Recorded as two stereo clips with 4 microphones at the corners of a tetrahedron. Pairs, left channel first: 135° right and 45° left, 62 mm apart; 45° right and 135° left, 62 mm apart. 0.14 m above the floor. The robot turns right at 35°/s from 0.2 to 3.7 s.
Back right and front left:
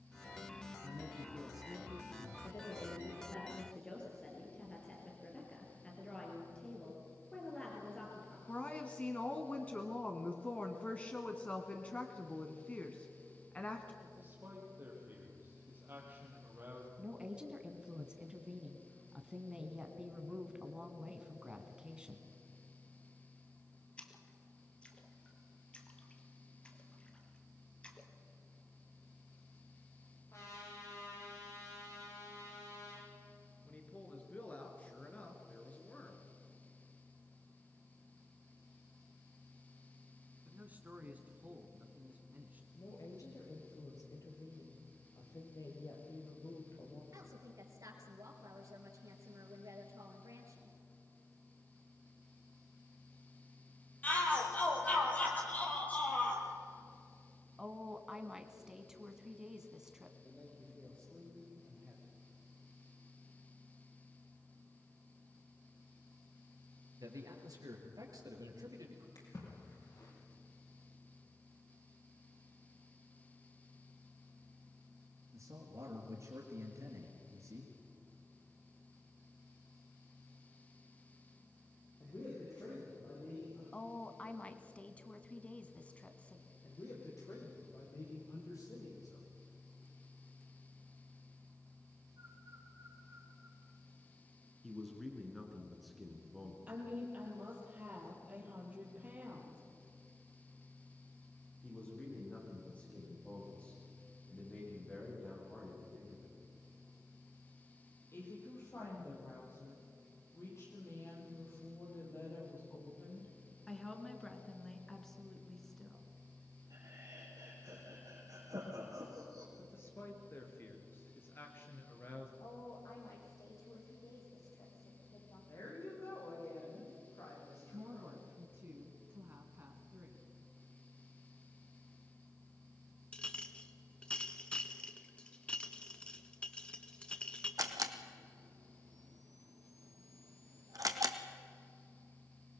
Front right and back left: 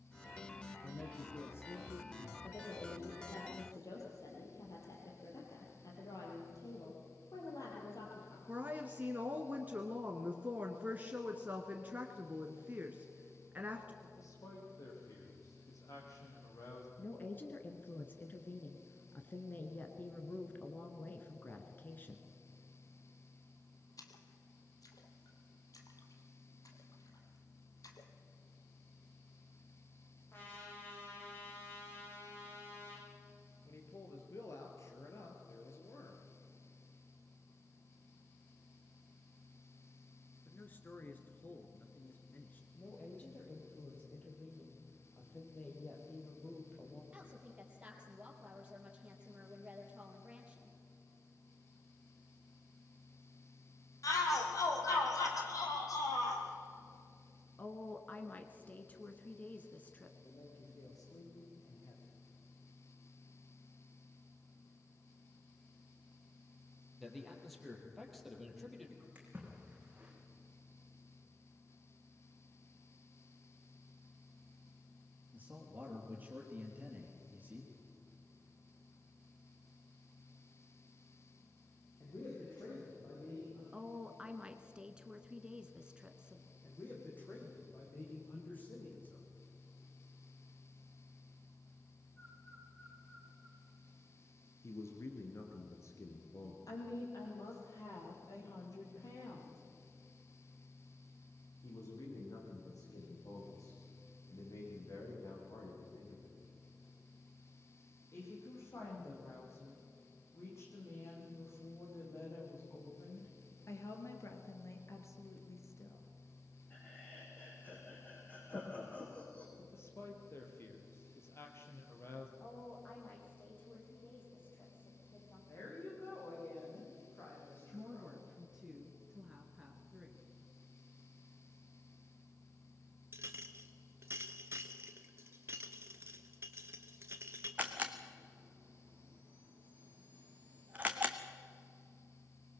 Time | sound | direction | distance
0.8 | a man speaking | 65° right | 1.3 m
2.4 | a woman speaking | 105° right | 3.5 m
8.5 | a woman speaking | 175° left | 1.2 m
14.0 | a man speaking | 15° right | 5.5 m
17.0 | a woman speaking | 20° right | 1.8 m
24.0 | a splash | 65° right | 1.8 m
30.3 | a trumpet | 100° right | 6.5 m
33.6 | a man speaking | 75° right | 3 m
40.5 | a man speaking | 5° right | 1.8 m
42.8 | a woman speaking | 110° right | 4.5 m
47.1 | a woman speaking | 65° left | 3.5 m
54.0 | a shout | 70° right | 5 m
57.6 | a woman speaking | 25° right | 1.5 m
60.2 | a man speaking | 60° right | 6 m
67.0 | a man speaking | 45° left | 3.5 m
69.2 | a splash | 155° right | 4.5 m
75.3 | a man speaking | 75° left | 3.5 m
82.0 | a man speaking | 95° right | 8 m
83.7 | a woman speaking | 170° right | 1.2 m
86.6 | a man speaking | 105° right | 6 m
92.2 | a bird | 30° left | 4.5 m
94.6 | a man speaking | 45° right | 2.5 m
96.7 | a woman speaking | 20° right | 6 m
101.6 | a man speaking | 65° right | 8 m
108.1 | a woman speaking | 90° right | 7 m
113.7 | a woman speaking | 55° right | 2 m
116.7 | laughter | 15° left | 5 m
119.6 | a man speaking | 85° right | 3 m
122.4 | a woman speaking | 105° right | 5.5 m
125.5 | a woman speaking | 100° right | 9 m
127.7 | a woman speaking | 65° left | 1.9 m
133.1 | a clink | 155° left | 1.1 m
137.6 | a camera shutter | 70° left | 1.3 m